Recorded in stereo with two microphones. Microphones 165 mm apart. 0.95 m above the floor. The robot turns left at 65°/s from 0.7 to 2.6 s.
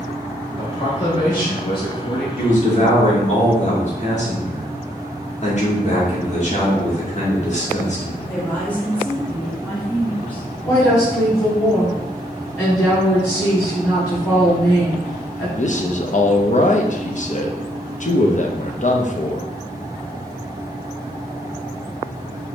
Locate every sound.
0.6 s a man speaking: 155° left, 2 m; by 2.3 s 55° left, 2 m
2.4 s a man speaking: 60° left (ahead or behind), 2.0 m; by 8.2 s 45° left (ahead or behind), 2.0 m
8.3 s a woman speaking: 10° left (ahead or behind), 1.8 m
10.7 s a woman speaking: 20° left (ahead or behind), 2.5 m
15.6 s a man speaking: 50° left (ahead or behind), 0.6 m